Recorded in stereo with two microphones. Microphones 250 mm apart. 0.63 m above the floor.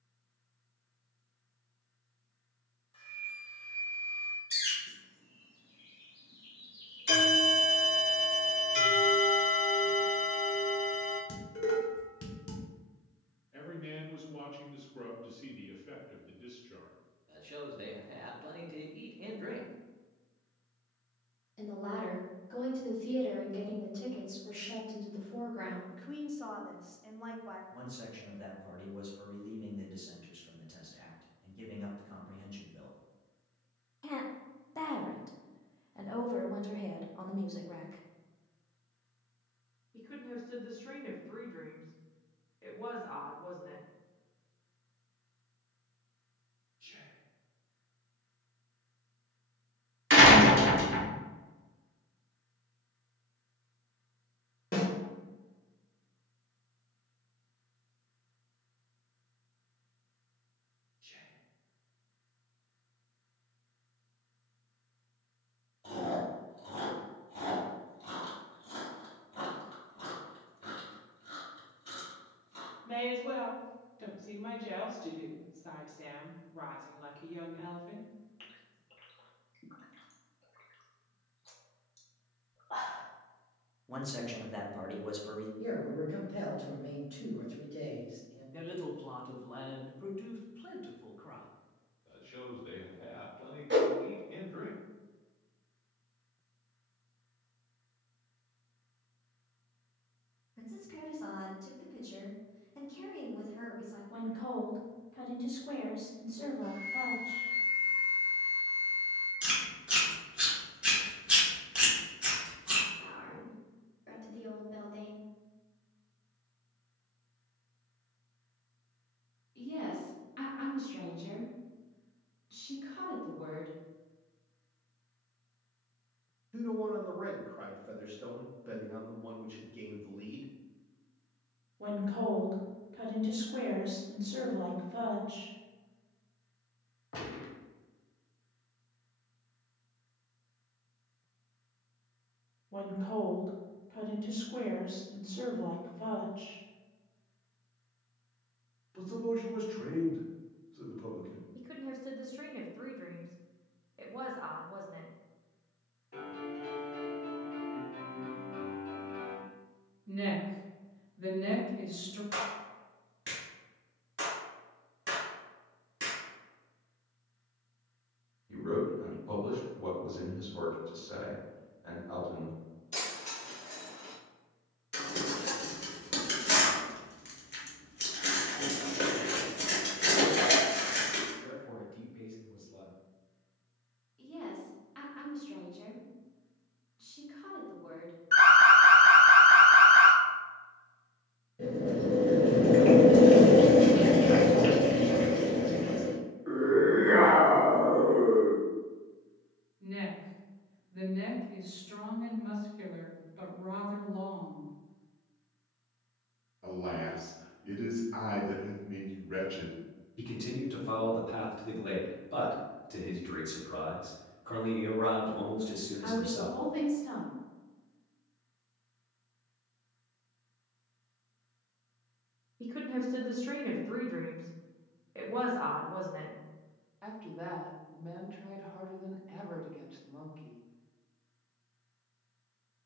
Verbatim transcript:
Every man was watching the scrub to see the effect of the discharge. That shows they had had plenty to eat and drink. In the latter, going to the theater and getting the tickets were shoved into the foreground. The Queen saw this, and likewise... One section of that party was for relieving the dissenters from the Test Act and giving up the Comprehension Bill. Can't bear it. And over went her head on the music rack. He couldn't have stood the strain of three dreams. It was odd, wasn't it? Shay. Shay. May as well. Don't see much else to do, sighed Sam, rising like a young elephant. One section of that party was for... Here we were compelled to remain two or three days in... A little plot of land produced plentiful crops. That shows they had had plenty to eat and drink. Princess Parizade took the pitcher, and carrying with her beside... When cold, cut into squares and serve like fudge. Darn, grunted the old beldame. Yes, I I'm a stranger. She caught at the word. Two to one on the ring, cried Featherstone, betting on the one which had gained the lead. When cold, cut into squares and serve like fudge. When cold, cut into squares and serve like fudge. But suppose she was trained, said the publican. He couldn't have stood the strain of three dreams. It was odd, wasn't it? Neck. The neck is strong. He wrote and published what was in his heart to say, and out in the Therefore a deep basin was left. Yes, I I'm a stranger. She caught at the word. Neck. The neck is strong and muscular, but rather long. Alas, it is I that have made you wretched. He continued to follow the path to the glade, but, to his great surprise, Carlini arrived almost as soon as How himself. How did the whole thing stung? He couldn't have stood the strain of three dreams. It was odd, wasn't it? After that, the man tried harder than ever to catch the monkey.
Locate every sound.
2.9 s a flute: 20° left (ahead or behind), 0.6 m
4.5 s a bird: 40° left (ahead or behind), 1.0 m
7.1 s a bell: 40° left (ahead or behind), 1.9 m
11.3 s dishes clattering: 60° left (ahead or behind), 0.7 m
13.5 s a man speaking: 25° left (ahead or behind), 1.1 m
17.3 s a man speaking: 35° right (ahead or behind), 0.7 m
21.6 s a woman speaking: 30° left (ahead or behind), 1.0 m
25.9 s a woman speaking: centre (ahead or behind), 0.6 m
27.7 s a man speaking: 15° right (ahead or behind), 1.8 m
34.0 s a woman speaking: 15° left (ahead or behind), 0.5 m
39.9 s a woman speaking: 15° left (ahead or behind), 1.6 m
46.8 s whispering: 35° right (ahead or behind), 1.3 m
50.1 s a door slam: 55° right (ahead or behind), 1.0 m
54.7 s a snare drum: 40° left (ahead or behind), 1.2 m
61.0 s whispering: 35° right (ahead or behind), 1.1 m
65.8 s chewing: 25° left (ahead or behind), 1.8 m
72.8 s a woman speaking: 30° left (ahead or behind), 1.0 m
78.4 s a gasp: 25° left (ahead or behind), 0.8 m
83.9 s a man speaking: centre (ahead or behind), 0.7 m
85.6 s a man speaking: 55° left (ahead or behind), 1.3 m
88.5 s a man speaking: 10° left (ahead or behind), 0.7 m
92.0 s a man speaking: 30° left (ahead or behind), 1.8 m
93.7 s a whoosh: 50° right (ahead or behind), 0.5 m
100.6 s a woman speaking: 10° left (ahead or behind), 0.9 m
104.1 s a woman speaking: 40° left (ahead or behind), 1.4 m
106.6 s a flute: 15° left (ahead or behind), 1.6 m
109.4 s chewing: 5° right (ahead or behind), 0.9 m
113.0 s a woman speaking: 40° left (ahead or behind), 1.7 m
119.5 s a woman speaking: 45° left (ahead or behind), 1.2 m
126.5 s a man speaking: 10° right (ahead or behind), 0.8 m
131.8 s a woman speaking: 45° right (ahead or behind), 1.0 m
137.1 s a gunshot: 65° left (ahead or behind), 0.6 m
142.7 s a woman speaking: 35° left (ahead or behind), 1.0 m
148.9 s a man speaking: centre (ahead or behind), 1.3 m
151.6 s a woman speaking: 15° right (ahead or behind), 0.5 m
156.1 s a piano: 40° left (ahead or behind), 2.0 m
160.1 s a woman speaking: 50° right (ahead or behind), 1.0 m
162.3 s a clap: 55° right (ahead or behind), 1.2 m
168.5 s a man speaking: 20° left (ahead or behind), 1.9 m
172.9 s keys jangling: 30° left (ahead or behind), 1.0 m
174.9 s crumpling: 45° left (ahead or behind), 1.0 m
181.4 s a man speaking: 35° left (ahead or behind), 2.0 m
184.2 s a woman speaking: centre (ahead or behind), 1.2 m
188.3 s an alarm: 45° right (ahead or behind), 1.2 m
191.6 s boiling: 35° left (ahead or behind), 2.0 m
196.5 s a scream: 10° right (ahead or behind), 0.7 m
199.8 s a woman speaking: 45° right (ahead or behind), 1.1 m
206.6 s a man speaking: 35° right (ahead or behind), 1.0 m
210.2 s a man speaking: 45° left (ahead or behind), 1.9 m
216.0 s a woman speaking: 60° left (ahead or behind), 1.2 m
222.6 s a woman speaking: 10° right (ahead or behind), 0.7 m
227.0 s a woman speaking: 5° right (ahead or behind), 0.8 m